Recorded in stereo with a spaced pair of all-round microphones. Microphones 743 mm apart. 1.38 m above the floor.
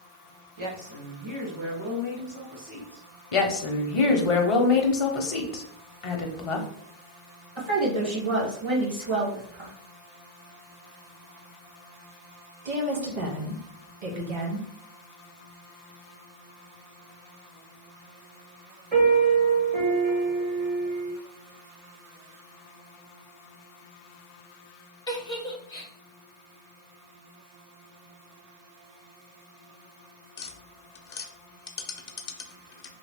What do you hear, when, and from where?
0.6 s a woman speaking: 45° right (ahead or behind), 1.0 m; by 3.0 s centre (ahead or behind), 1.8 m
3.3 s a woman speaking: 50° left (ahead or behind), 0.7 m
7.6 s a woman speaking: 40° right (ahead or behind), 1.2 m
12.7 s a woman speaking: 80° right, 1.0 m
18.9 s a piano: 55° right (ahead or behind), 1.9 m
25.1 s a giggle: 5° left (ahead or behind), 0.6 m
30.4 s tapping: 85° left, 0.7 m